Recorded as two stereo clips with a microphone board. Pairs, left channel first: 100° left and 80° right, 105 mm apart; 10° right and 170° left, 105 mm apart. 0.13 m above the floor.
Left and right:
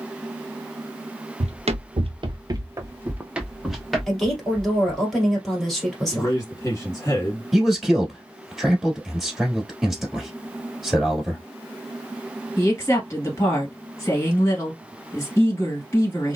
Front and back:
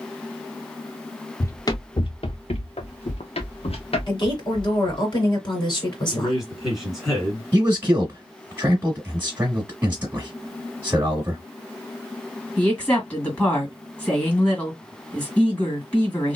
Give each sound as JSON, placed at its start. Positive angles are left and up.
{"t": 1.4, "sound": "running footsteps", "azimuth_deg": -75, "distance_m": 0.7}
{"t": 4.1, "sound": "a woman speaking", "azimuth_deg": 15, "distance_m": 2.0}
{"t": 6.1, "sound": "a man speaking", "azimuth_deg": 80, "distance_m": 1.9}
{"t": 7.5, "sound": "a man speaking", "azimuth_deg": -170, "distance_m": 1.3}
{"t": 12.6, "sound": "a woman speaking", "azimuth_deg": 55, "distance_m": 2.0}